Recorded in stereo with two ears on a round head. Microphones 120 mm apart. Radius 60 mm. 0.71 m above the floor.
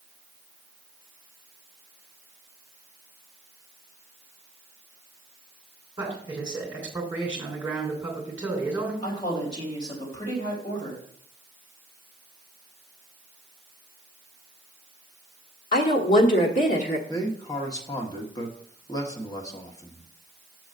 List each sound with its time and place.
6.0 s a man speaking: 15° right (ahead or behind), 3 m
9.0 s a woman speaking: 30° left (ahead or behind), 3 m
15.7 s a woman speaking: 60° left (ahead or behind), 1.4 m
17.1 s a man speaking: 25° left (ahead or behind), 1.2 m